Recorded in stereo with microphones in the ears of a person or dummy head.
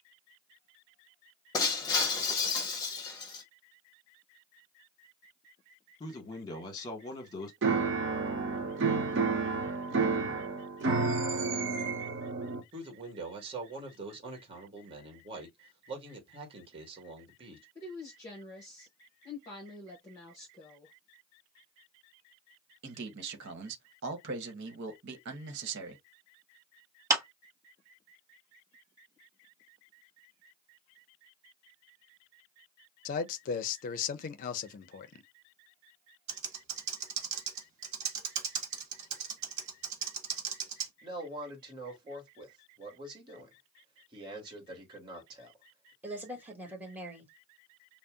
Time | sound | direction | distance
1.5 | breaking glass | 20° left (ahead or behind) | 0.9 m
6.0 | a man speaking | 25° left (ahead or behind) | 1.3 m
7.6 | a piano | 60° right (ahead or behind) | 0.8 m
12.7 | a man speaking | 30° right (ahead or behind) | 1.4 m
17.8 | a woman speaking | 20° left (ahead or behind) | 1.0 m
22.8 | a man speaking | 65° right (ahead or behind) | 1.0 m
27.1 | a clap | 20° right (ahead or behind) | 1.5 m
33.0 | a man speaking | 50° left (ahead or behind) | 0.6 m
36.3 | typing on a keyboard | 40° right (ahead or behind) | 1.5 m
41.0 | a man speaking | 25° right (ahead or behind) | 1.4 m
46.0 | a woman speaking | 10° right (ahead or behind) | 1.4 m